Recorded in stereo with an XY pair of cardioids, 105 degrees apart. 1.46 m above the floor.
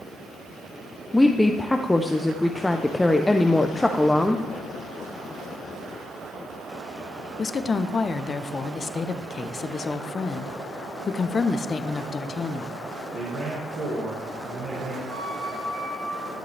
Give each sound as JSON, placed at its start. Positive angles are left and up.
{"t": 1.1, "sound": "a woman speaking", "azimuth_deg": 15, "distance_m": 0.6}
{"t": 7.4, "sound": "a woman speaking", "azimuth_deg": 35, "distance_m": 0.6}
{"t": 13.1, "sound": "a man speaking", "azimuth_deg": -55, "distance_m": 2.0}
{"t": 15.1, "sound": "a flute", "azimuth_deg": -30, "distance_m": 5.0}